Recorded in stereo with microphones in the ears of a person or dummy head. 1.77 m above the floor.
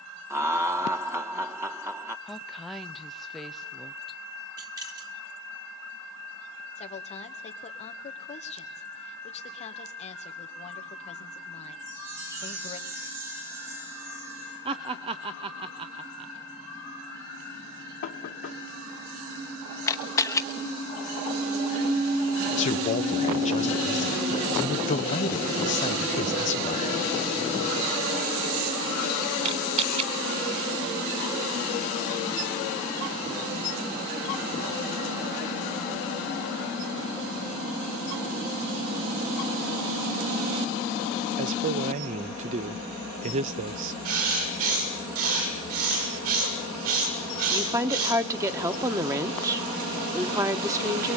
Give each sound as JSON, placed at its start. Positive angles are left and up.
{"t": 0.3, "sound": "laughter", "side_deg": -15, "distance_m": 0.7}
{"t": 2.3, "sound": "a woman speaking", "side_deg": 0, "distance_m": 0.7}
{"t": 4.6, "sound": "keys jangling", "side_deg": -20, "distance_m": 1.4}
{"t": 6.8, "sound": "a woman speaking", "side_deg": 30, "distance_m": 2.0}
{"t": 11.8, "sound": "a chime", "side_deg": -60, "distance_m": 8.5}
{"t": 14.7, "sound": "laughter", "side_deg": -30, "distance_m": 0.9}
{"t": 18.0, "sound": "knocking", "side_deg": 60, "distance_m": 1.5}
{"t": 19.9, "sound": "a camera shutter", "side_deg": 15, "distance_m": 0.9}
{"t": 22.6, "sound": "a man speaking", "side_deg": 35, "distance_m": 1.6}
{"t": 29.4, "sound": "a camera shutter", "side_deg": -35, "distance_m": 2.5}
{"t": 41.4, "sound": "a man speaking", "side_deg": -35, "distance_m": 0.5}
{"t": 44.0, "sound": "writing", "side_deg": -75, "distance_m": 7.0}
{"t": 47.5, "sound": "a woman speaking", "side_deg": -20, "distance_m": 1.1}